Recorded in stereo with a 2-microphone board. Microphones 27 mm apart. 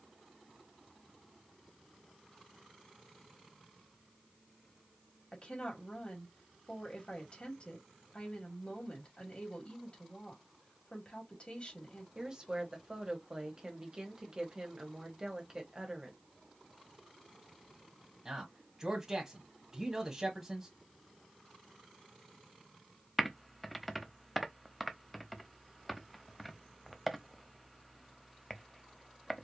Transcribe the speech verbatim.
I cannot run, for if I attempt it, I am in a moment unable even to walk, from palpitation and... Here's where the photoplay can begin to give him a more delicate utterance. Now, George Jackson, do you know the Shepherdsons?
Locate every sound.
5.3 s a woman speaking: 45° left (ahead or behind), 1.7 m
12.2 s a woman speaking: 30° right (ahead or behind), 1.2 m
18.2 s a man speaking: 20° right (ahead or behind), 1.5 m
23.2 s typing on a keyboard: centre (ahead or behind), 0.6 m